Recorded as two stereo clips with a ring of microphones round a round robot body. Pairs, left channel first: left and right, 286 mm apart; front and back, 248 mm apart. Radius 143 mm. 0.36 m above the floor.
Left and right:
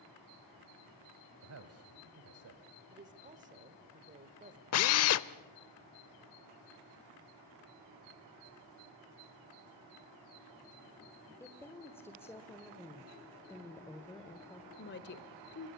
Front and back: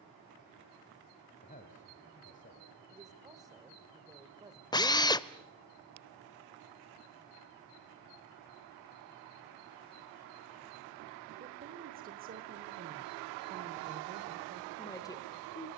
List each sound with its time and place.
1.4 s a man speaking: 60° right, 1.7 m
2.9 s a woman speaking: 120° right, 1.4 m
4.7 s a drill: 70° left, 0.7 m
11.4 s a woman speaking: 165° left, 1.3 m
14.8 s a woman speaking: 70° left, 1.5 m